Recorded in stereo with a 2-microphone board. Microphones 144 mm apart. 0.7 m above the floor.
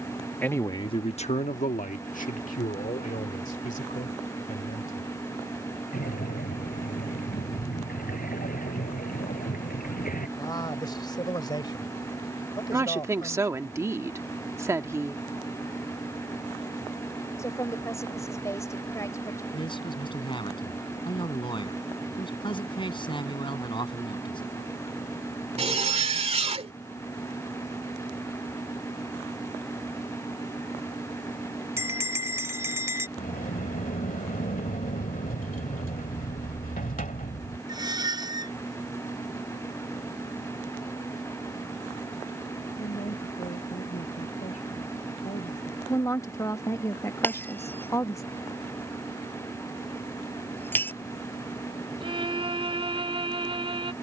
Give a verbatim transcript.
Anyway, the return of the light should cure all ailments, physical and mental. Ah, this is civilization. I should think so, indeed, said he. So from the precipice's base to Craig's Bridge. This was Mister Hamilton, a young lawyer, whose pleasant face Samuel had often noticed. One longed to throw off that yoke that crushed us. All these.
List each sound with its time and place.
0.4 s a man speaking: 10° left (ahead or behind); by 5.1 s 65° left (ahead or behind)
5.9 s breathing: 80° left
10.4 s a man speaking: 30° left (ahead or behind)
12.7 s a woman speaking: 20° right (ahead or behind)
17.4 s a woman speaking: 20° left (ahead or behind)
19.5 s a man speaking: 35° left (ahead or behind)
25.6 s a zipper: 45° right (ahead or behind)
31.8 s a bell: 20° right (ahead or behind)
33.2 s a sliding door: 70° left (ahead or behind)
37.7 s a squeak: 30° right (ahead or behind)
42.8 s a woman speaking: 55° left (ahead or behind)
45.9 s a woman speaking: 20° left (ahead or behind)
47.2 s breaking glass: 15° left (ahead or behind)
52.0 s a violin: 35° right (ahead or behind)